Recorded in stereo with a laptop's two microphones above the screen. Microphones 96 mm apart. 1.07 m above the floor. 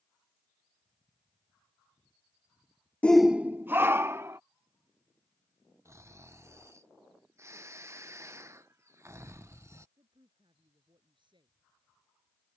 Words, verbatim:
proof have you of what you say?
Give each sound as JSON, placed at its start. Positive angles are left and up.
{"t": 3.0, "sound": "a shout", "side_deg": 15}
{"t": 5.8, "sound": "snoring", "side_deg": -30}
{"t": 10.0, "sound": "a woman speaking", "side_deg": -55}